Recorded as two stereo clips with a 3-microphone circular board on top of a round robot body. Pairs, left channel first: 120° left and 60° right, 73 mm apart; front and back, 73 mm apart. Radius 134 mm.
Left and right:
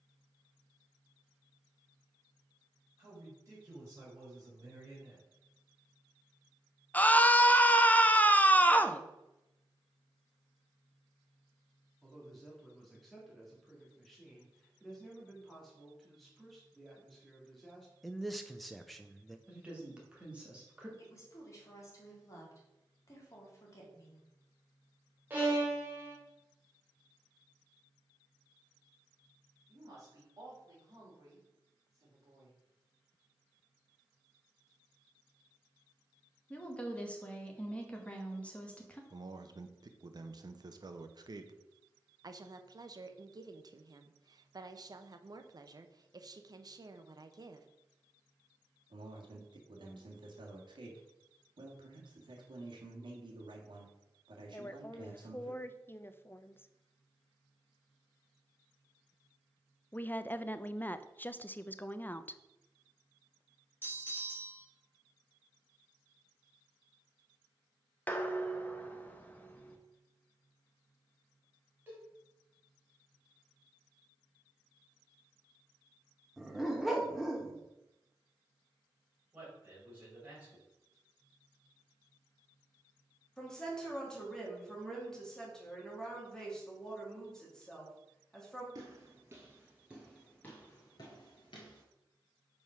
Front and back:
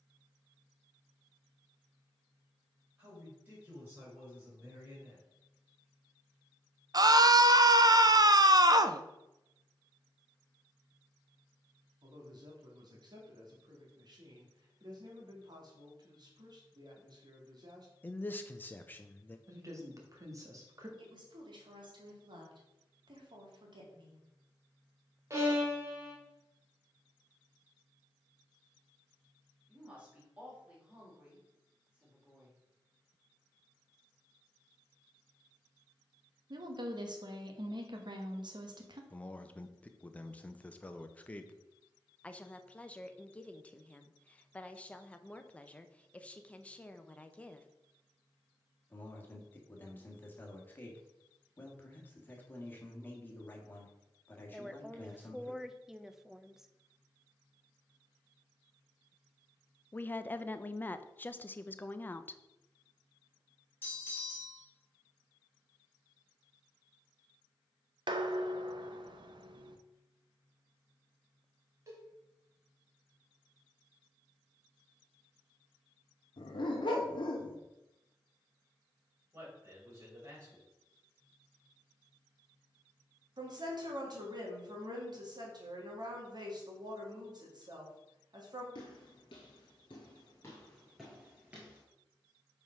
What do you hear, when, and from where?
3.0 s a man speaking: 115° right, 4 m
6.9 s a scream: 175° right, 0.7 m
12.0 s a man speaking: 150° right, 1.9 m
18.0 s a man speaking: 30° left, 0.7 m
19.5 s a woman speaking: 135° right, 2.0 m
21.0 s a woman speaking: 170° left, 2 m
25.3 s a violin: 130° right, 2 m
29.7 s a woman speaking: 105° right, 3.5 m
36.5 s a woman speaking: 165° right, 1.3 m
39.1 s a man speaking: 70° right, 0.9 m
42.2 s a woman speaking: 70° right, 0.9 m
48.9 s a man speaking: 65° right, 1.9 m
54.5 s a woman speaking: 100° left, 0.6 m
59.9 s a woman speaking: 60° left, 0.5 m
63.8 s a bell: 60° left, 1.5 m
68.1 s dishes clattering: 175° right, 0.8 m
71.9 s a cowbell: 130° right, 1.5 m
76.4 s a dog barking: 30° left, 0.9 m
79.3 s a man speaking: 135° right, 4 m
83.4 s a woman speaking: 160° right, 2.5 m
88.8 s footsteps: 25° right, 1.2 m; by 91.8 s 110° left, 1.2 m